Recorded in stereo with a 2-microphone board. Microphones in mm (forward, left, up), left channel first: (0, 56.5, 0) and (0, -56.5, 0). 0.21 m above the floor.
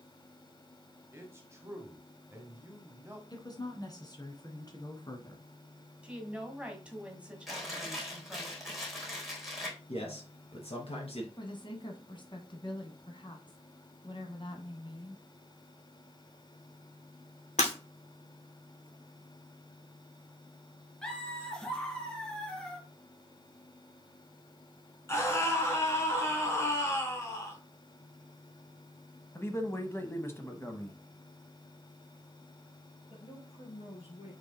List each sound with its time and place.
1.1 s a man speaking: 20° right (ahead or behind), 1.5 m
3.3 s a woman speaking: 35° left (ahead or behind), 1.9 m
6.0 s a woman speaking: 10° right (ahead or behind), 1.7 m
7.5 s chewing: centre (ahead or behind), 3 m
9.9 s a man speaking: 60° left (ahead or behind), 3 m
11.4 s a woman speaking: 45° left (ahead or behind), 1.4 m
17.6 s breaking glass: 85° left, 3 m
21.0 s laughter: 10° left (ahead or behind), 3 m
25.1 s a scream: 25° left (ahead or behind), 2 m
29.4 s a man speaking: 25° left (ahead or behind), 1.1 m
33.1 s a woman speaking: 60° left (ahead or behind), 3.5 m